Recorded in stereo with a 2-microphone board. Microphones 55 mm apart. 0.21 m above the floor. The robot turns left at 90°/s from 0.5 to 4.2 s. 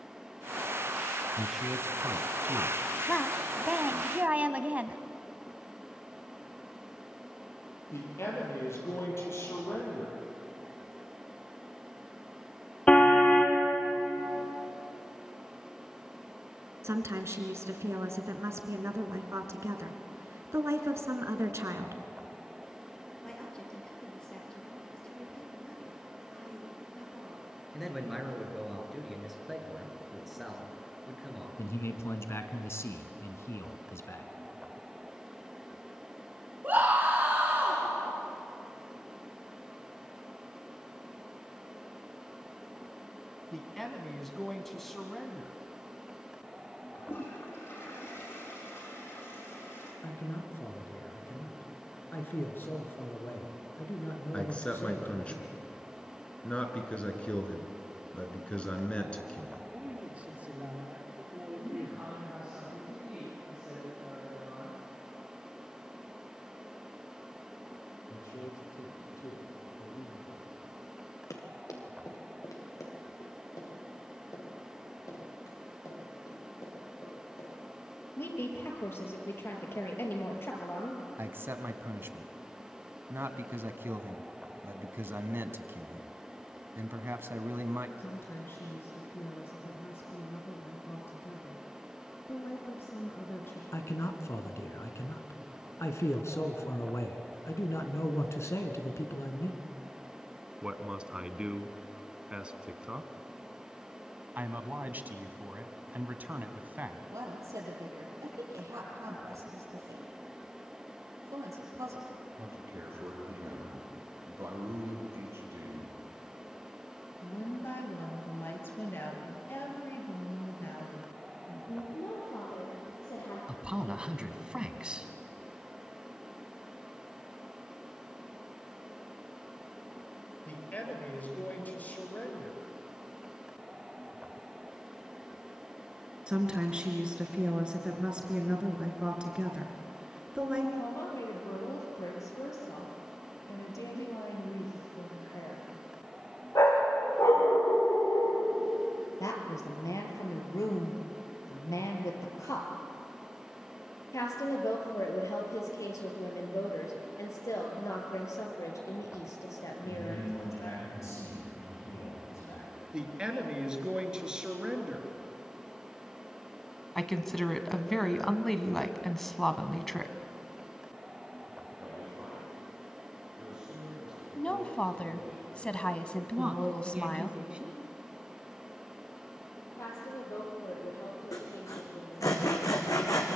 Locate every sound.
1.4 s a man speaking: 5° right (ahead or behind), 1.0 m; by 2.8 s 15° right (ahead or behind), 1.0 m
3.0 s a woman speaking: 45° left, 1.1 m; by 5.0 s 65° right, 1.1 m
7.9 s a man speaking: 55° left (ahead or behind), 6 m
12.9 s a car horn: 25° left (ahead or behind), 2.5 m
16.8 s a woman speaking: 55° right (ahead or behind), 2 m
23.2 s a woman speaking: 15° left (ahead or behind), 4 m
27.7 s a man speaking: centre (ahead or behind), 3.5 m
31.6 s a man speaking: 55° left (ahead or behind), 1.7 m
36.6 s a scream: 35° right (ahead or behind), 3 m
43.5 s a man speaking: 5° left (ahead or behind), 1.3 m
46.9 s a toilet flushing: 50° left (ahead or behind), 5 m
50.0 s a man speaking: 40° left (ahead or behind), 3 m
54.3 s a man speaking: 20° left (ahead or behind), 3 m
59.7 s a man speaking: 25° right (ahead or behind), 3.5 m
61.5 s a woman speaking: 15° right (ahead or behind), 9 m
68.1 s a man speaking: 70° left (ahead or behind), 6 m
71.3 s running footsteps: 80° left, 4 m
78.2 s a woman speaking: 45° left (ahead or behind), 4.5 m
81.2 s a man speaking: 45° right (ahead or behind), 1.3 m
88.0 s a woman speaking: 45° left (ahead or behind), 2.5 m
93.7 s a man speaking: 55° left (ahead or behind), 2.5 m
100.6 s a man speaking: 20° right (ahead or behind), 1.5 m
104.3 s a man speaking: 30° right (ahead or behind), 1.4 m
107.1 s a woman speaking: 75° right (ahead or behind), 5.5 m
112.4 s a man speaking: 50° right (ahead or behind), 6 m
117.2 s a woman speaking: 45° left (ahead or behind), 4.5 m
121.9 s a woman speaking: 75° left (ahead or behind), 5 m
123.5 s a man speaking: 20° right (ahead or behind), 1.6 m
130.4 s a man speaking: 30° left (ahead or behind), 4.5 m
136.3 s a woman speaking: 20° right (ahead or behind), 3 m
140.7 s a woman speaking: 75° left (ahead or behind), 5.5 m
146.6 s a dog barking: 85° left, 6.5 m
149.2 s a woman speaking: 70° left (ahead or behind), 4 m
154.1 s a woman speaking: 70° left (ahead or behind), 4.5 m
159.8 s a man speaking: 75° left (ahead or behind), 9.5 m
162.9 s a man speaking: 15° right (ahead or behind), 3.5 m
166.9 s a woman speaking: 5° left (ahead or behind), 1.4 m
171.8 s a man speaking: 10° right (ahead or behind), 9.5 m
174.3 s a woman speaking: 20° left (ahead or behind), 1.3 m
176.3 s a woman speaking: 20° right (ahead or behind), 2.5 m
179.8 s a woman speaking: 60° left (ahead or behind), 6 m
181.3 s sawing: 80° left, 3 m